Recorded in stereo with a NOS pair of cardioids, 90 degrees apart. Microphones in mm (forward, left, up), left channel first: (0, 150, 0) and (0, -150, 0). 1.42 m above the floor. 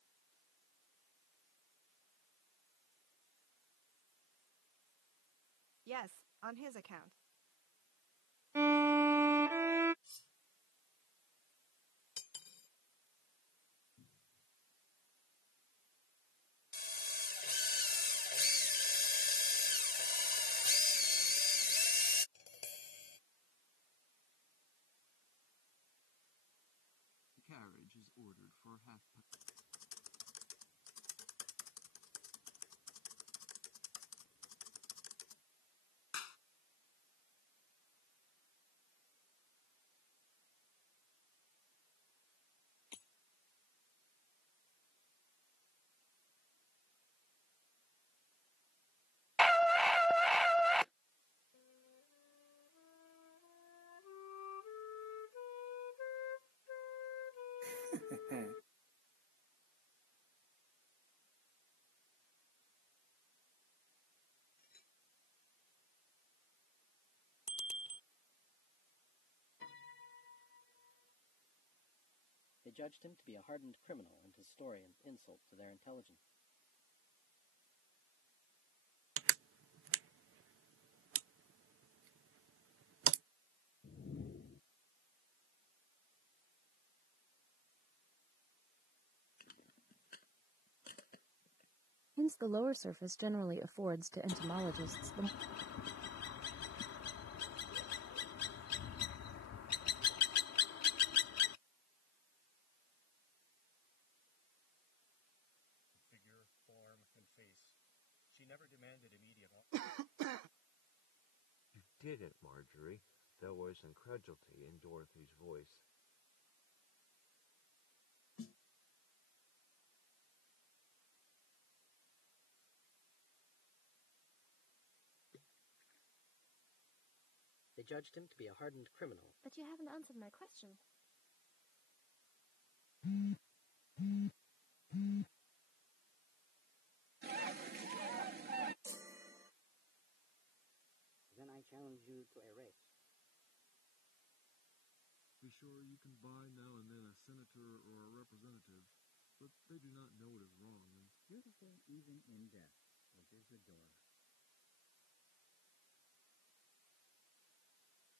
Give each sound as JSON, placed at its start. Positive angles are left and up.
{"t": 5.9, "sound": "a woman speaking", "azimuth_deg": -65}
{"t": 8.6, "sound": "a violin", "azimuth_deg": -10}
{"t": 10.0, "sound": "cutlery clinking", "azimuth_deg": 15}
{"t": 12.2, "sound": "cutlery clinking", "azimuth_deg": 55}
{"t": 14.0, "sound": "a cupboard door", "azimuth_deg": 70}
{"t": 16.7, "sound": "a drill", "azimuth_deg": 30}
{"t": 22.4, "sound": "tapping", "azimuth_deg": 55}
{"t": 27.4, "sound": "a woman speaking", "azimuth_deg": 65}
{"t": 29.3, "sound": "typing on a keyboard", "azimuth_deg": 50}
{"t": 36.1, "sound": "a clap", "azimuth_deg": 60}
{"t": 42.9, "sound": "breaking glass", "azimuth_deg": 60}
{"t": 49.4, "sound": "a scream", "azimuth_deg": 0}
{"t": 51.5, "sound": "a flute", "azimuth_deg": 65}
{"t": 57.6, "sound": "laughter", "azimuth_deg": -35}
{"t": 64.6, "sound": "a clink", "azimuth_deg": 30}
{"t": 67.5, "sound": "a bicycle bell", "azimuth_deg": 20}
{"t": 69.6, "sound": "a piano", "azimuth_deg": 40}
{"t": 72.7, "sound": "a man speaking", "azimuth_deg": 25}
{"t": 79.2, "sound": "crushing", "azimuth_deg": -50}
{"t": 83.8, "sound": "a whoosh", "azimuth_deg": 40}
{"t": 89.4, "sound": "crushing", "azimuth_deg": 30}
{"t": 92.2, "sound": "a woman speaking", "azimuth_deg": -10}
{"t": 94.3, "sound": "a bird", "azimuth_deg": 55}
{"t": 105.9, "sound": "a man speaking", "azimuth_deg": 40}
{"t": 109.7, "sound": "a cough", "azimuth_deg": -60}
{"t": 111.7, "sound": "a man speaking", "azimuth_deg": 60}
{"t": 118.4, "sound": "a snare drum", "azimuth_deg": 50}
{"t": 125.3, "sound": "a splash", "azimuth_deg": 40}
{"t": 127.8, "sound": "a man speaking", "azimuth_deg": 40}
{"t": 129.4, "sound": "a woman speaking", "azimuth_deg": 5}
{"t": 133.0, "sound": "a phone buzzing", "azimuth_deg": 35}
{"t": 137.2, "sound": "a bird", "azimuth_deg": -30}
{"t": 138.8, "sound": "a chime", "azimuth_deg": -10}
{"t": 141.3, "sound": "a man speaking", "azimuth_deg": -5}
{"t": 145.4, "sound": "a man speaking", "azimuth_deg": 45}
{"t": 151.3, "sound": "a man speaking", "azimuth_deg": 55}